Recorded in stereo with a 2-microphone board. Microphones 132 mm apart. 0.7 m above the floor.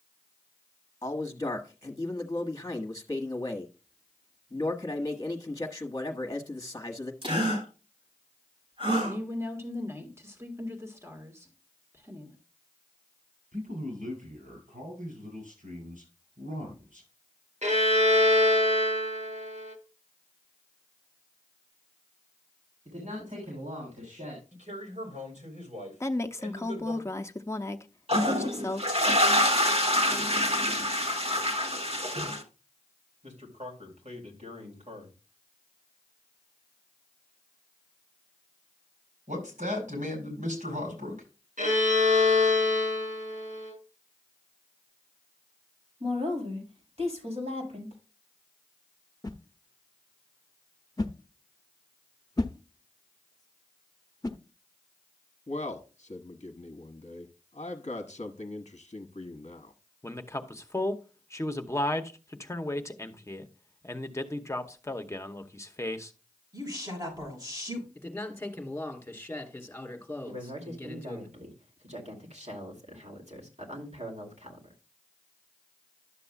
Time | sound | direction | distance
1.0 | a man speaking | 30° left (ahead or behind) | 1.2 m
7.2 | a gasp | 45° right (ahead or behind) | 7 m
9.0 | a woman speaking | 20° right (ahead or behind) | 1.7 m
13.5 | a man speaking | 80° right | 7.5 m
17.6 | a violin | 60° right (ahead or behind) | 1.2 m
22.9 | a man speaking | 70° right (ahead or behind) | 3 m
24.5 | a man speaking | 70° right (ahead or behind) | 4 m
26.0 | a woman speaking | 20° left (ahead or behind) | 0.5 m
28.1 | a toilet flushing | 50° right (ahead or behind) | 1.3 m
33.2 | a man speaking | 60° right (ahead or behind) | 2.5 m
39.3 | a man speaking | 80° right | 4.5 m
41.6 | a violin | 85° right | 5.5 m
46.0 | a woman speaking | 55° right (ahead or behind) | 5 m
49.2 | a whoosh | 30° left (ahead or behind) | 0.6 m
55.5 | a man speaking | 50° left (ahead or behind) | 0.9 m
60.0 | a man speaking | 20° left (ahead or behind) | 0.9 m
66.5 | a woman speaking | 30° right (ahead or behind) | 6 m
68.0 | a man speaking | 15° left (ahead or behind) | 2 m
70.3 | a man speaking | 60° right (ahead or behind) | 2.5 m